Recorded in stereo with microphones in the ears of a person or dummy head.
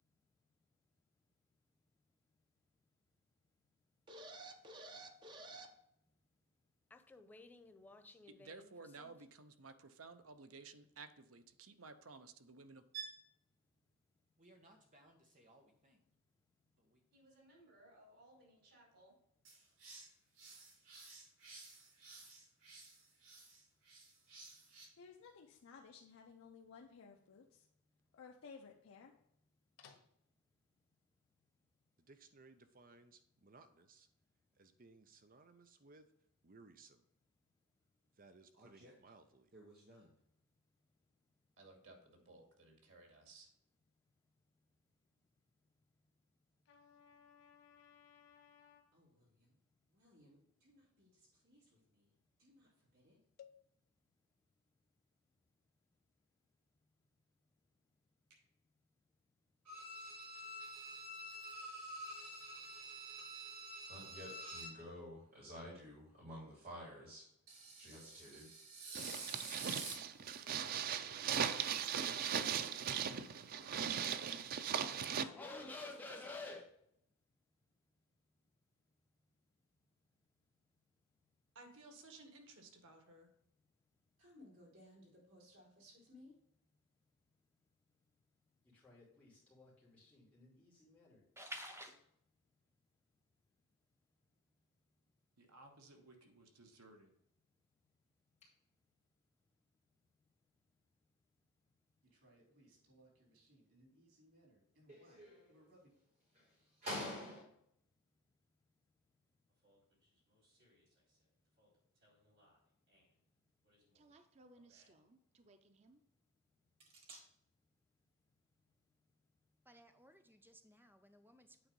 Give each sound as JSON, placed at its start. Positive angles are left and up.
{"t": 4.1, "sound": "an alarm", "side_deg": -25, "distance_m": 0.9}
{"t": 6.9, "sound": "a woman speaking", "side_deg": 10, "distance_m": 0.6}
{"t": 8.3, "sound": "a man speaking", "side_deg": -70, "distance_m": 0.7}
{"t": 12.9, "sound": "a violin", "side_deg": -55, "distance_m": 1.1}
{"t": 14.4, "sound": "a man speaking", "side_deg": -40, "distance_m": 1.3}
{"t": 17.1, "sound": "a woman speaking", "side_deg": -80, "distance_m": 4.5}
{"t": 19.4, "sound": "a bird", "side_deg": -75, "distance_m": 5.0}
{"t": 25.0, "sound": "a woman speaking", "side_deg": 60, "distance_m": 0.8}
{"t": 29.8, "sound": "a microwave", "side_deg": 70, "distance_m": 1.3}
{"t": 32.0, "sound": "a man speaking", "side_deg": -40, "distance_m": 0.5}
{"t": 38.5, "sound": "a man speaking", "side_deg": -45, "distance_m": 1.2}
{"t": 41.6, "sound": "a man speaking", "side_deg": -70, "distance_m": 2.0}
{"t": 46.6, "sound": "a trumpet", "side_deg": 80, "distance_m": 1.5}
{"t": 48.9, "sound": "a woman speaking", "side_deg": -65, "distance_m": 4.0}
{"t": 53.4, "sound": "a cowbell", "side_deg": 70, "distance_m": 0.5}
{"t": 58.3, "sound": "a finger snap", "side_deg": -80, "distance_m": 5.0}
{"t": 59.6, "sound": "a violin", "side_deg": -80, "distance_m": 5.0}
{"t": 63.9, "sound": "a man speaking", "side_deg": -45, "distance_m": 3.0}
{"t": 67.5, "sound": "frying", "side_deg": -50, "distance_m": 2.5}
{"t": 69.0, "sound": "a zipper", "side_deg": -50, "distance_m": 0.5}
{"t": 75.3, "sound": "a shout", "side_deg": 10, "distance_m": 1.3}
{"t": 81.5, "sound": "a woman speaking", "side_deg": -70, "distance_m": 1.6}
{"t": 84.2, "sound": "a woman speaking", "side_deg": -80, "distance_m": 4.0}
{"t": 88.6, "sound": "a man speaking", "side_deg": 5, "distance_m": 2.5}
{"t": 91.4, "sound": "a splash", "side_deg": -15, "distance_m": 0.7}
{"t": 95.4, "sound": "a man speaking", "side_deg": -85, "distance_m": 1.3}
{"t": 98.4, "sound": "a finger snap", "side_deg": 35, "distance_m": 3.0}
{"t": 102.0, "sound": "a man speaking", "side_deg": -75, "distance_m": 3.5}
{"t": 104.9, "sound": "a door slam", "side_deg": -45, "distance_m": 3.0}
{"t": 109.5, "sound": "a man speaking", "side_deg": -65, "distance_m": 4.0}
{"t": 114.0, "sound": "a woman speaking", "side_deg": -35, "distance_m": 0.6}
{"t": 116.8, "sound": "cutlery clinking", "side_deg": -35, "distance_m": 1.1}
{"t": 119.7, "sound": "a woman speaking", "side_deg": -10, "distance_m": 0.5}